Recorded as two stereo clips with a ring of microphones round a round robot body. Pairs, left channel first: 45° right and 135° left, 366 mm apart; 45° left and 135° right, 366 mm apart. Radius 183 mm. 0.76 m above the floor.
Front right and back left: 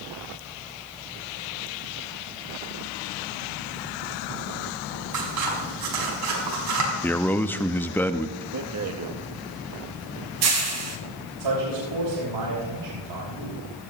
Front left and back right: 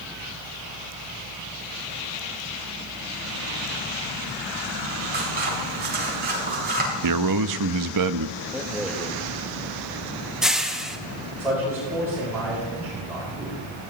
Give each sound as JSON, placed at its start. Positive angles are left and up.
{"t": 5.1, "sound": "scissors", "azimuth_deg": 160, "distance_m": 5.0}
{"t": 7.0, "sound": "a man speaking", "azimuth_deg": -130, "distance_m": 0.6}
{"t": 8.5, "sound": "a rattle", "azimuth_deg": 135, "distance_m": 1.1}
{"t": 11.4, "sound": "a man speaking", "azimuth_deg": 140, "distance_m": 6.0}